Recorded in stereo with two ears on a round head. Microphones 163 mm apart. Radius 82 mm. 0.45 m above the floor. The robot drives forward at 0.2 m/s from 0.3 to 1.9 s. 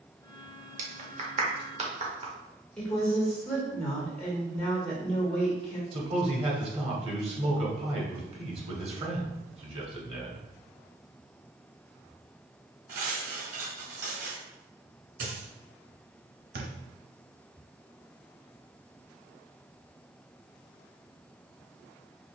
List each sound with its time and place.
0.8 s a clap: 45° right (ahead or behind), 0.9 m; by 2.3 s 40° right (ahead or behind), 1.0 m
2.8 s a woman speaking: 5° left (ahead or behind), 1.5 m
5.9 s a man speaking: 35° right (ahead or behind), 1.1 m
12.9 s cutlery clinking: 55° right (ahead or behind), 1.7 m
15.2 s a dropped coin: 55° right (ahead or behind), 1.3 m
16.6 s a thud: 60° right (ahead or behind), 0.8 m